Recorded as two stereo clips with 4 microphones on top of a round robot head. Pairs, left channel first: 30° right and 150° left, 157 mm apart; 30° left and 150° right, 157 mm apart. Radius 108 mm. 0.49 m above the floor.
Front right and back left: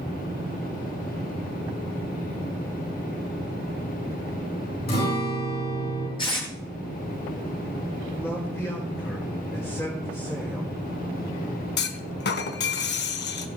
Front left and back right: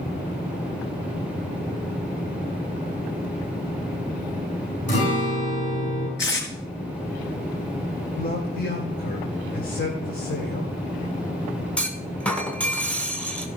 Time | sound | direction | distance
4.9 | a guitar | 10° right | 6 m
6.2 | tape being pulled | 30° left | 4.5 m
8.2 | a man speaking | 40° left | 2.5 m
11.8 | a clunk | 50° right | 0.9 m